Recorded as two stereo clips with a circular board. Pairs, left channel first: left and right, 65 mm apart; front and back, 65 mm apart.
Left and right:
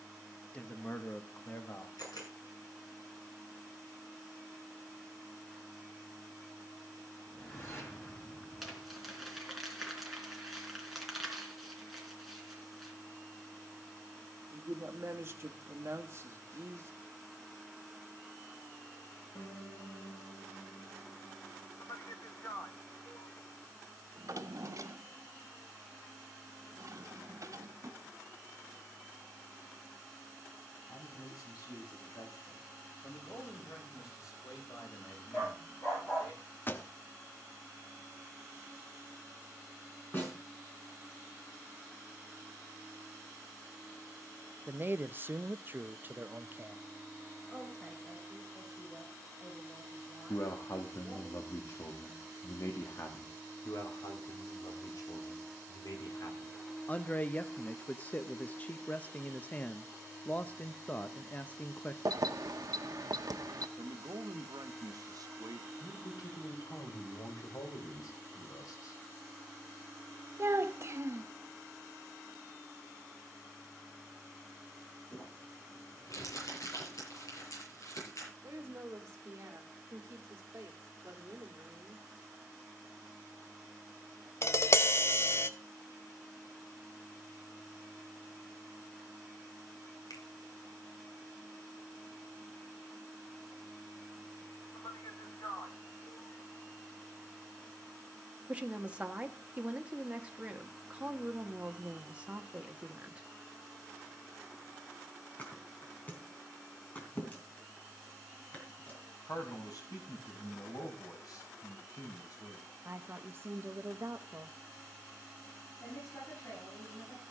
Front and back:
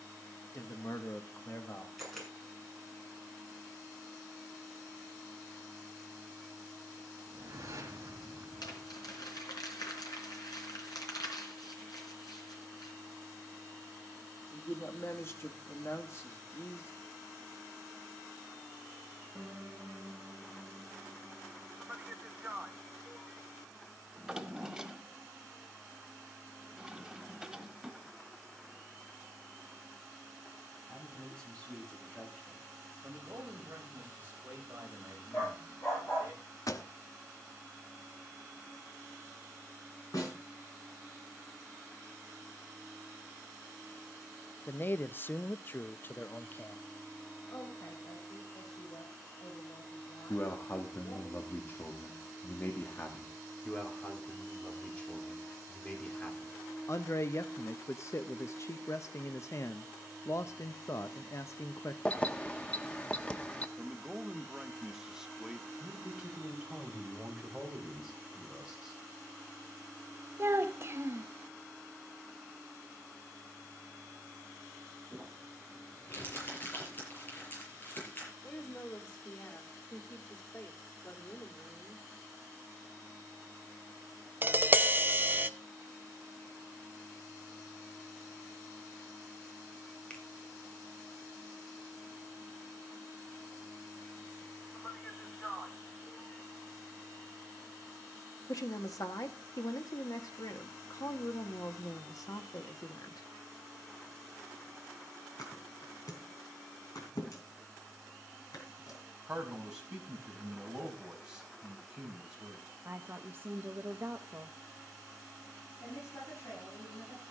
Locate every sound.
0.5 s a man speaking: 20° left, 1.5 m; by 1.9 s 50° left, 1.9 m
2.0 s a camera shutter: 90° left, 6.5 m
7.2 s a whoosh: 135° left, 4 m
8.6 s crumpling: 5° right, 3.5 m
14.5 s a man speaking: 45° right, 1.6 m
19.3 s a piano: 110° left, 4 m
21.8 s a man speaking: 105° left, 1.4 m
24.2 s a drawer: 100° right, 1.1 m
30.9 s a man speaking: 75° left, 5.5 m
33.0 s a man speaking: 120° left, 5 m
35.3 s a dog barking: 40° left, 9 m
36.7 s a pop: 30° left, 0.9 m
40.1 s a snare drum: 30° left, 5 m
44.7 s a man speaking: 45° right, 0.5 m
47.5 s a woman speaking: 10° left, 4 m
50.3 s a man speaking: 55° left, 1.4 m
53.6 s a man speaking: 70° left, 3 m
56.9 s a man speaking: 30° left, 0.6 m
62.0 s keys jangling: 70° right, 0.7 m
63.8 s a man speaking: 100° right, 1.0 m
65.8 s a man speaking: 100° left, 5 m
70.4 s a child speaking: 135° right, 1.0 m
75.1 s crumpling: 60° left, 6.5 m
78.4 s a woman speaking: 40° right, 3 m
84.4 s tapping: 125° left, 0.8 m
90.1 s a finger snap: 75° left, 2.5 m
94.7 s a man speaking: 70° left, 3.5 m
98.5 s a woman speaking: 20° right, 1.3 m
105.4 s a thud: 25° left, 3 m
109.3 s a man speaking: 105° left, 5 m
112.8 s a woman speaking: 135° right, 0.7 m
115.8 s a woman speaking: 35° left, 7.5 m